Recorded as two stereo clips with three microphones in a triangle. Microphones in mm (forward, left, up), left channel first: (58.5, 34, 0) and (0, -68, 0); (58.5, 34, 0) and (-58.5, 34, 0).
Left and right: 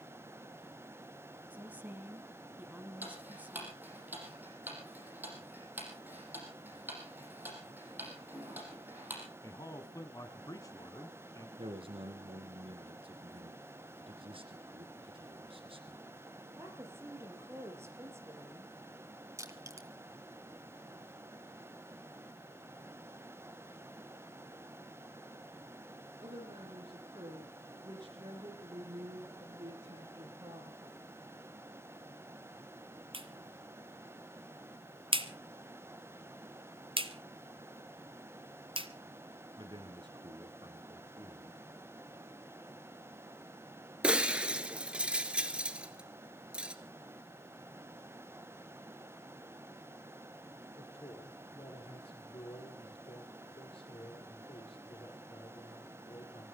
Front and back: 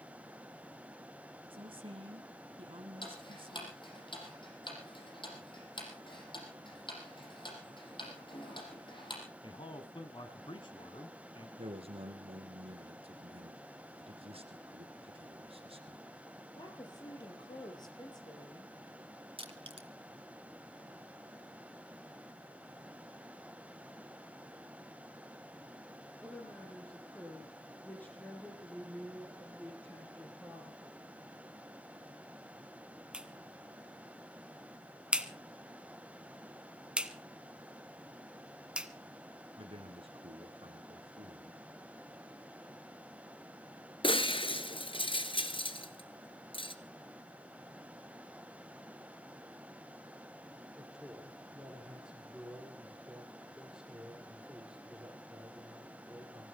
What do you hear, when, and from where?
1.5 s a woman speaking: 170° left, 2 m
3.0 s ticking: 45° right, 5.5 m
9.4 s a man speaking: 15° left, 1.4 m
11.6 s a man speaking: 150° right, 2.5 m
16.6 s a woman speaking: 50° right, 4 m
19.4 s crushing: 175° right, 2.5 m
26.2 s a woman speaking: 75° right, 3.5 m
33.1 s a clap: 100° right, 1.3 m
39.6 s a man speaking: 160° right, 1.8 m
44.0 s breaking glass: 40° right, 1.5 m
50.8 s a man speaking: 95° left, 5 m